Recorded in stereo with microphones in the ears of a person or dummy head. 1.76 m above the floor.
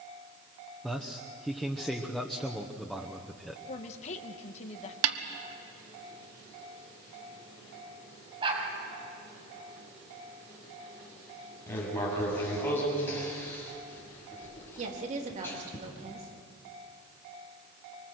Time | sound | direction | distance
0.8 | a man speaking | 5° left (ahead or behind) | 1.0 m
3.7 | a woman speaking | 35° left (ahead or behind) | 1.8 m
5.0 | a snare drum | 85° right | 1.4 m
8.4 | a dog barking | 30° right (ahead or behind) | 5.5 m
11.7 | writing | 10° left (ahead or behind) | 7.5 m
14.8 | a woman speaking | 40° right (ahead or behind) | 4 m